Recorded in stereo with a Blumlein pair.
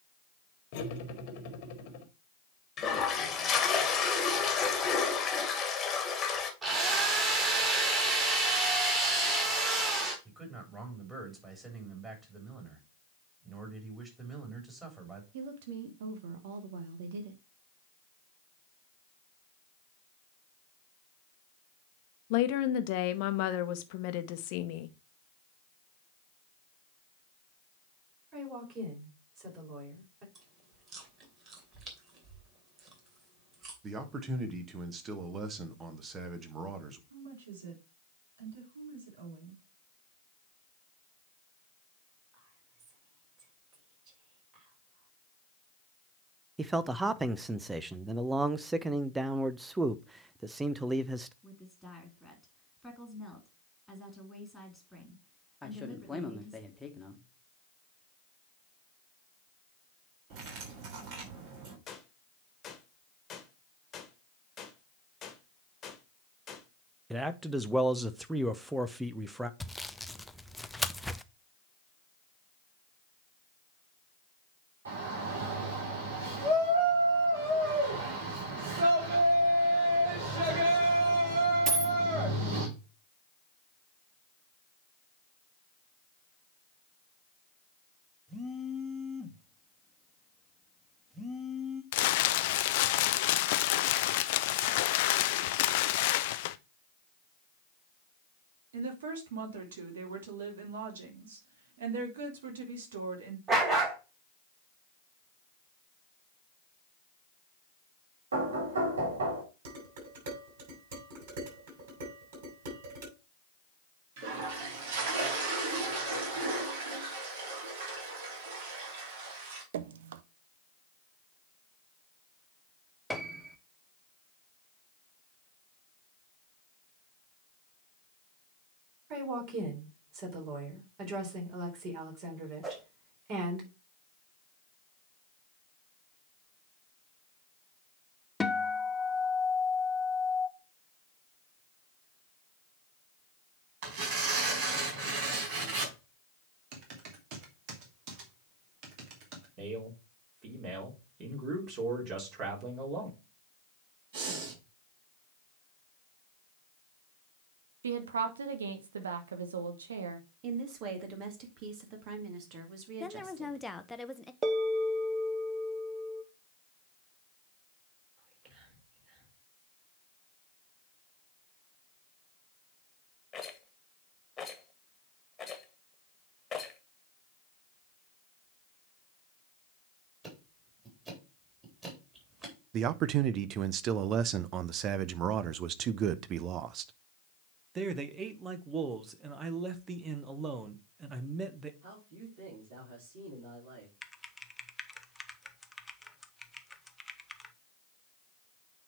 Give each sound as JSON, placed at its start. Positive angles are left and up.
{"t": 0.7, "sound": "cutlery clinking", "azimuth_deg": 50, "distance_m": 1.6}
{"t": 2.8, "sound": "a toilet flushing", "azimuth_deg": 25, "distance_m": 1.9}
{"t": 6.6, "sound": "a drill", "azimuth_deg": -20, "distance_m": 4.0}
{"t": 10.2, "sound": "a man speaking", "azimuth_deg": -15, "distance_m": 3.5}
{"t": 15.3, "sound": "a woman speaking", "azimuth_deg": -55, "distance_m": 1.5}
{"t": 22.3, "sound": "a woman speaking", "azimuth_deg": 45, "distance_m": 1.1}
{"t": 28.3, "sound": "a woman speaking", "azimuth_deg": -30, "distance_m": 5.0}
{"t": 30.4, "sound": "chewing", "azimuth_deg": -30, "distance_m": 2.5}
{"t": 33.8, "sound": "a man speaking", "azimuth_deg": -25, "distance_m": 1.6}
{"t": 37.1, "sound": "a woman speaking", "azimuth_deg": -65, "distance_m": 4.0}
{"t": 42.3, "sound": "whispering", "azimuth_deg": -35, "distance_m": 5.0}
{"t": 46.6, "sound": "a man speaking", "azimuth_deg": -10, "distance_m": 0.8}
{"t": 51.4, "sound": "a woman speaking", "azimuth_deg": 0, "distance_m": 3.0}
{"t": 55.6, "sound": "a man speaking", "azimuth_deg": 5, "distance_m": 1.8}
{"t": 60.3, "sound": "cutlery clinking", "azimuth_deg": -45, "distance_m": 3.5}
{"t": 61.9, "sound": "a gunshot", "azimuth_deg": 25, "distance_m": 1.7}
{"t": 67.1, "sound": "a man speaking", "azimuth_deg": -5, "distance_m": 0.7}
{"t": 69.6, "sound": "sawing", "azimuth_deg": 0, "distance_m": 0.6}
{"t": 74.8, "sound": "a shout", "azimuth_deg": -60, "distance_m": 4.0}
{"t": 81.7, "sound": "a dropped coin", "azimuth_deg": -30, "distance_m": 5.5}
{"t": 88.3, "sound": "a phone buzzing", "azimuth_deg": 0, "distance_m": 1.8}
{"t": 91.9, "sound": "crumpling", "azimuth_deg": 50, "distance_m": 0.6}
{"t": 98.7, "sound": "a woman speaking", "azimuth_deg": -60, "distance_m": 2.5}
{"t": 103.5, "sound": "a dog barking", "azimuth_deg": -25, "distance_m": 3.0}
{"t": 108.3, "sound": "knocking", "azimuth_deg": -65, "distance_m": 4.0}
{"t": 109.7, "sound": "dishes clattering", "azimuth_deg": -50, "distance_m": 6.5}
{"t": 114.2, "sound": "a toilet flushing", "azimuth_deg": -50, "distance_m": 3.0}
{"t": 119.7, "sound": "dripping", "azimuth_deg": -55, "distance_m": 0.6}
{"t": 123.1, "sound": "a piano", "azimuth_deg": 0, "distance_m": 0.9}
{"t": 129.1, "sound": "a woman speaking", "azimuth_deg": -40, "distance_m": 4.0}
{"t": 132.6, "sound": "a whoosh", "azimuth_deg": -20, "distance_m": 1.8}
{"t": 138.4, "sound": "a guitar", "azimuth_deg": 10, "distance_m": 1.0}
{"t": 143.8, "sound": "tearing paper", "azimuth_deg": -45, "distance_m": 4.5}
{"t": 146.7, "sound": "typing on a keyboard", "azimuth_deg": -40, "distance_m": 2.5}
{"t": 149.6, "sound": "a man speaking", "azimuth_deg": -35, "distance_m": 4.0}
{"t": 154.1, "sound": "breathing", "azimuth_deg": -50, "distance_m": 6.0}
{"t": 157.8, "sound": "a woman speaking", "azimuth_deg": -65, "distance_m": 1.2}
{"t": 160.4, "sound": "a woman speaking", "azimuth_deg": -40, "distance_m": 2.0}
{"t": 163.0, "sound": "a woman speaking", "azimuth_deg": 5, "distance_m": 1.0}
{"t": 164.4, "sound": "a bell", "azimuth_deg": -20, "distance_m": 1.2}
{"t": 168.2, "sound": "whispering", "azimuth_deg": -25, "distance_m": 5.5}
{"t": 173.3, "sound": "a rattle", "azimuth_deg": 15, "distance_m": 2.0}
{"t": 180.2, "sound": "ticking", "azimuth_deg": -15, "distance_m": 3.5}
{"t": 182.7, "sound": "a man speaking", "azimuth_deg": -35, "distance_m": 0.7}
{"t": 187.8, "sound": "a man speaking", "azimuth_deg": -25, "distance_m": 1.2}
{"t": 191.8, "sound": "a man speaking", "azimuth_deg": -50, "distance_m": 4.5}
{"t": 194.0, "sound": "typing on a keyboard", "azimuth_deg": 0, "distance_m": 0.8}